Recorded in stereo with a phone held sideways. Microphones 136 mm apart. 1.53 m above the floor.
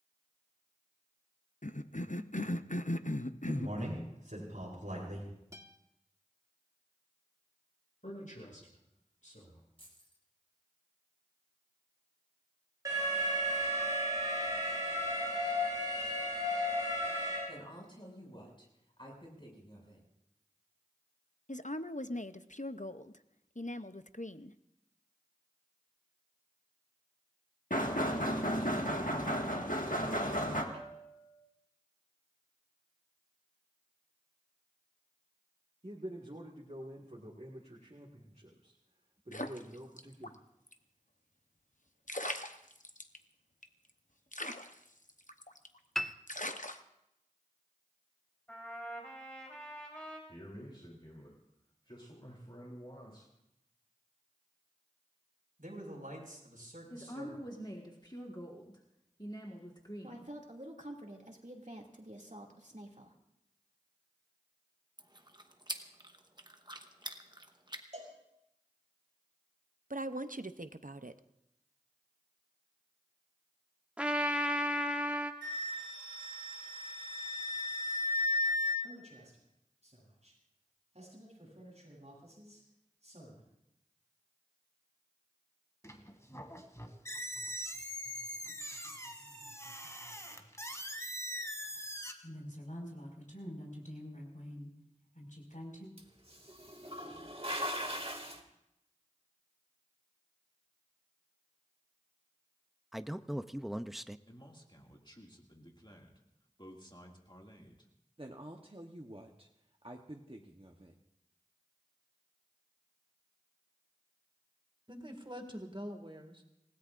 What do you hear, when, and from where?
1.6 s a cough: 65° left (ahead or behind), 0.7 m
3.5 s a man speaking: 70° right (ahead or behind), 5 m
5.5 s a guitar: 25° right (ahead or behind), 1.2 m
8.0 s a man speaking: 70° left (ahead or behind), 8 m
9.8 s keys jangling: 45° left (ahead or behind), 8.5 m
12.8 s an alarm: 25° right (ahead or behind), 9 m
17.5 s a woman speaking: 40° left (ahead or behind), 6.5 m
21.5 s a woman speaking: 65° left (ahead or behind), 0.7 m
27.7 s knocking: 80° left, 1.6 m
30.7 s a bell: 50° right (ahead or behind), 2 m
35.8 s a man speaking: 55° right (ahead or behind), 1.7 m
39.3 s a splash: 70° left (ahead or behind), 0.8 m
46.0 s a piano: centre (ahead or behind), 0.6 m
48.5 s a trumpet: 10° left (ahead or behind), 4 m
50.3 s a man speaking: 35° left (ahead or behind), 3 m
55.6 s a man speaking: 85° right, 5 m
56.9 s a woman speaking: 30° left (ahead or behind), 1.6 m
60.0 s a woman speaking: 65° right (ahead or behind), 2.5 m
65.0 s chewing: 30° right (ahead or behind), 1.1 m
67.9 s a cowbell: 60° right (ahead or behind), 5 m
69.9 s a woman speaking: 85° right, 0.7 m
74.0 s a trumpet: 10° right (ahead or behind), 0.9 m
75.4 s a flute: 65° left (ahead or behind), 2 m
78.8 s a man speaking: 55° right (ahead or behind), 8.5 m
85.8 s a squeak: 20° left (ahead or behind), 1.4 m
92.2 s a woman speaking: 75° left (ahead or behind), 5 m
96.0 s a toilet flushing: 45° right (ahead or behind), 1.6 m
102.9 s a man speaking: centre (ahead or behind), 0.5 m
104.3 s a man speaking: 35° left (ahead or behind), 2 m
108.2 s a woman speaking: 45° right (ahead or behind), 1.0 m
114.9 s a woman speaking: 40° right (ahead or behind), 2.0 m